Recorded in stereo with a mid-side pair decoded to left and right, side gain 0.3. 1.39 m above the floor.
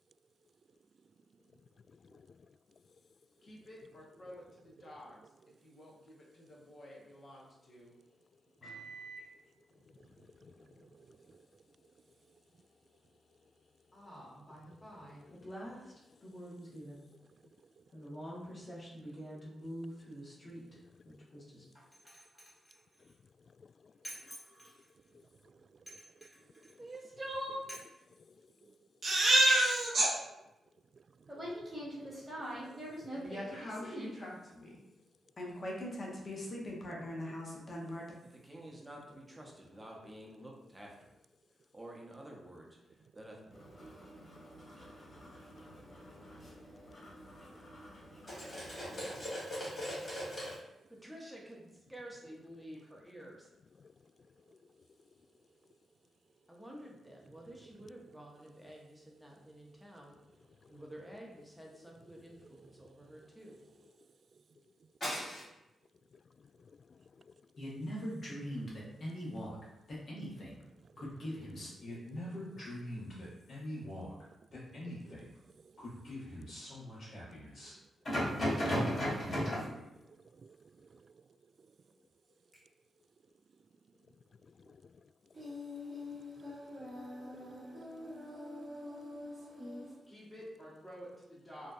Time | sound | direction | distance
3.4 | a woman speaking | 55° left | 0.6 m
8.6 | a microwave | 50° left | 1.8 m
13.9 | a woman speaking | 30° left | 1.1 m
15.3 | a woman speaking | 50° left | 0.9 m
21.8 | a doorbell | 20° left | 1.1 m
26.8 | crying | 20° right | 0.6 m
29.0 | a baby crying | 60° right | 0.7 m
31.3 | a woman speaking | 15° right | 1.1 m
33.1 | a woman speaking | 40° left | 1.3 m
35.4 | a woman speaking | 45° left | 0.6 m
38.2 | a man speaking | 15° right | 0.7 m
43.5 | writing | 50° left | 1.8 m
48.3 | cutlery clinking | 40° left | 1.5 m
50.9 | a woman speaking | straight ahead | 0.6 m
56.5 | a woman speaking | straight ahead | 0.6 m
65.0 | breaking glass | 65° left | 1.6 m
67.6 | a man speaking | 60° left | 0.9 m
71.8 | a man speaking | 65° left | 1.2 m
78.0 | a rattle | 55° left | 1.6 m
82.5 | a finger snap | 40° left | 1.1 m
85.3 | singing | 40° right | 0.7 m
90.1 | a woman speaking | 5° left | 0.8 m